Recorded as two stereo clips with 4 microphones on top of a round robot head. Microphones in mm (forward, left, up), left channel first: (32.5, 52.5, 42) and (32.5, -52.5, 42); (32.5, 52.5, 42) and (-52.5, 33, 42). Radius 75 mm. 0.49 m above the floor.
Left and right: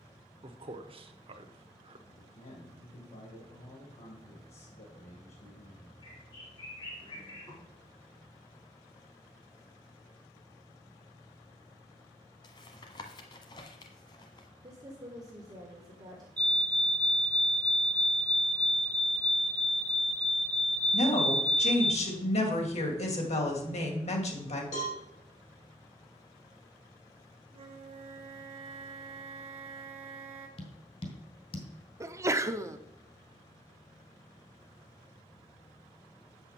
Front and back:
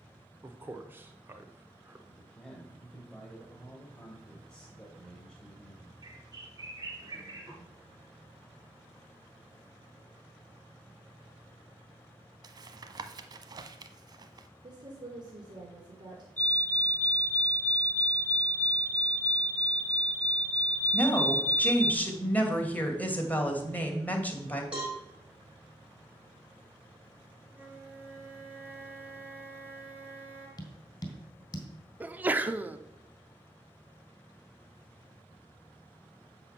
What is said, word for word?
Of course. I, and you can find all the conflicts that rage within. This is Little Suzanne. It's about. No, James should never hear Isabella's name mentioned by.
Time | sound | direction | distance
0.4 | a man speaking | 105° right | 1.3 m
2.1 | a man speaking | 95° left | 2 m
6.0 | a bird | 145° left | 4.5 m
12.4 | tapping | 150° left | 1.0 m
14.6 | a woman speaking | 145° right | 1.9 m
16.4 | a fire alarm | 55° right | 2.5 m
20.9 | a woman speaking | 85° left | 2.5 m
24.7 | a cowbell | 115° left | 6 m
27.5 | a flute | 100° right | 1.8 m
30.6 | tapping | 55° left | 2.5 m
32.0 | a sneeze | 115° right | 0.7 m